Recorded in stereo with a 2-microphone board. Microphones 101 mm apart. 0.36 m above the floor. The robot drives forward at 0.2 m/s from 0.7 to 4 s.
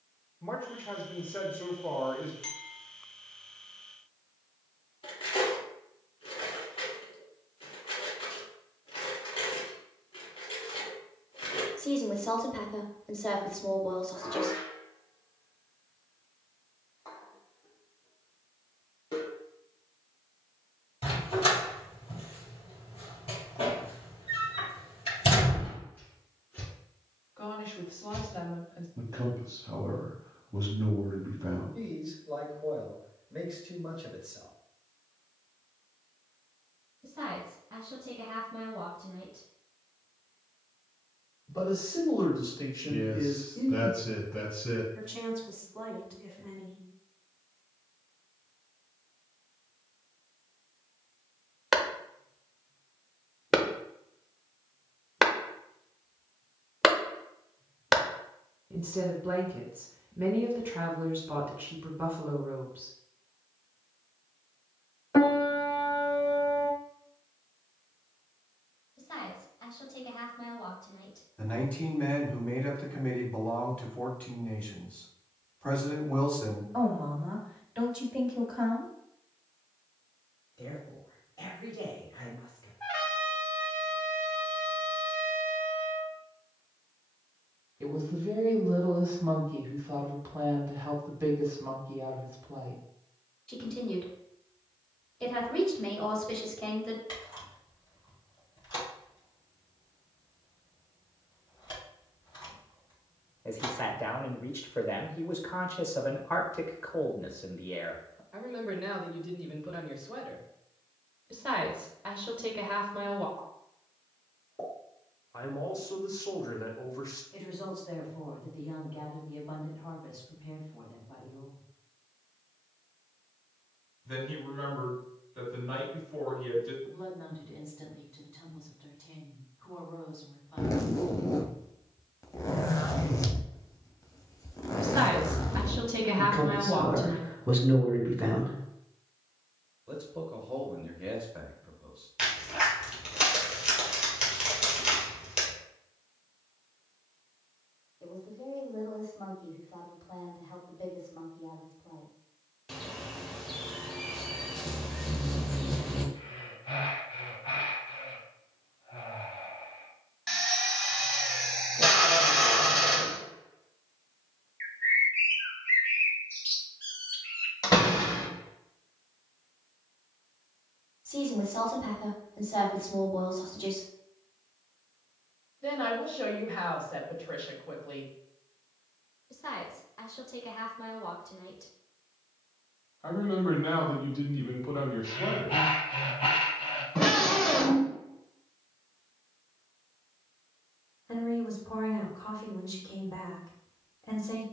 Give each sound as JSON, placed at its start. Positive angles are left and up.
{"t": 0.4, "sound": "a man speaking", "side_deg": 20, "distance_m": 0.9}
{"t": 2.4, "sound": "a clink", "side_deg": 10, "distance_m": 1.5}
{"t": 5.0, "sound": "cutlery clinking", "side_deg": 75, "distance_m": 1.6}
{"t": 11.8, "sound": "a woman speaking", "side_deg": 5, "distance_m": 0.8}
{"t": 14.1, "sound": "dishes clattering", "side_deg": 45, "distance_m": 1.2}
{"t": 21.0, "sound": "a dog barking", "side_deg": 75, "distance_m": 2.0}
{"t": 26.0, "sound": "a whoosh", "side_deg": 15, "distance_m": 1.9}
{"t": 27.4, "sound": "a woman speaking", "side_deg": 25, "distance_m": 1.8}
{"t": 29.0, "sound": "a man speaking", "side_deg": -35, "distance_m": 2.0}
{"t": 31.8, "sound": "a man speaking", "side_deg": -5, "distance_m": 1.4}
{"t": 37.0, "sound": "a woman speaking", "side_deg": -35, "distance_m": 1.5}
{"t": 41.5, "sound": "a man speaking", "side_deg": 35, "distance_m": 1.9}
{"t": 42.9, "sound": "a man speaking", "side_deg": 10, "distance_m": 1.1}
{"t": 45.0, "sound": "a woman speaking", "side_deg": 5, "distance_m": 1.5}
{"t": 51.7, "sound": "a clap", "side_deg": 0, "distance_m": 0.6}
{"t": 58.7, "sound": "a woman speaking", "side_deg": -20, "distance_m": 1.0}
{"t": 65.1, "sound": "a piano", "side_deg": 40, "distance_m": 1.0}
{"t": 69.0, "sound": "a woman speaking", "side_deg": 40, "distance_m": 1.9}
{"t": 71.4, "sound": "a man speaking", "side_deg": 15, "distance_m": 1.9}
{"t": 76.7, "sound": "a woman speaking", "side_deg": -10, "distance_m": 1.5}
{"t": 80.6, "sound": "a woman speaking", "side_deg": 35, "distance_m": 1.8}
{"t": 82.8, "sound": "a trumpet", "side_deg": 15, "distance_m": 1.6}
{"t": 87.8, "sound": "a woman speaking", "side_deg": -25, "distance_m": 1.5}
{"t": 93.5, "sound": "a woman speaking", "side_deg": 10, "distance_m": 1.9}
{"t": 97.1, "sound": "a camera shutter", "side_deg": 50, "distance_m": 1.6}
{"t": 103.5, "sound": "a man speaking", "side_deg": 25, "distance_m": 1.0}
{"t": 108.3, "sound": "a man speaking", "side_deg": -5, "distance_m": 1.3}
{"t": 111.3, "sound": "a woman speaking", "side_deg": -15, "distance_m": 0.9}
{"t": 113.4, "sound": "a pop", "side_deg": 35, "distance_m": 1.9}
{"t": 115.3, "sound": "a man speaking", "side_deg": 35, "distance_m": 0.9}
{"t": 117.3, "sound": "a woman speaking", "side_deg": 45, "distance_m": 1.8}
{"t": 124.0, "sound": "a man speaking", "side_deg": -5, "distance_m": 2.5}
{"t": 126.8, "sound": "a woman speaking", "side_deg": 25, "distance_m": 2.0}
{"t": 130.6, "sound": "a zipper", "side_deg": 35, "distance_m": 0.6}
{"t": 134.8, "sound": "a woman speaking", "side_deg": -35, "distance_m": 1.9}
{"t": 136.2, "sound": "a man speaking", "side_deg": -20, "distance_m": 1.2}
{"t": 139.9, "sound": "a man speaking", "side_deg": -10, "distance_m": 1.1}
{"t": 142.2, "sound": "a crack", "side_deg": -10, "distance_m": 1.8}
{"t": 148.0, "sound": "a woman speaking", "side_deg": 50, "distance_m": 2.0}
{"t": 152.7, "sound": "a bird", "side_deg": 5, "distance_m": 0.9}
{"t": 156.2, "sound": "breathing", "side_deg": 65, "distance_m": 1.5}
{"t": 160.3, "sound": "a drill", "side_deg": 5, "distance_m": 0.7}
{"t": 164.6, "sound": "a bird", "side_deg": 20, "distance_m": 1.0}
{"t": 167.6, "sound": "a door slam", "side_deg": 40, "distance_m": 1.3}
{"t": 171.1, "sound": "a woman speaking", "side_deg": 55, "distance_m": 2.0}
{"t": 175.6, "sound": "a woman speaking", "side_deg": 15, "distance_m": 1.6}
{"t": 179.3, "sound": "a woman speaking", "side_deg": 35, "distance_m": 1.1}
{"t": 183.0, "sound": "a man speaking", "side_deg": 40, "distance_m": 1.4}
{"t": 185.0, "sound": "breathing", "side_deg": 80, "distance_m": 1.0}
{"t": 186.9, "sound": "a scream", "side_deg": 5, "distance_m": 1.2}
{"t": 191.1, "sound": "a woman speaking", "side_deg": 35, "distance_m": 1.4}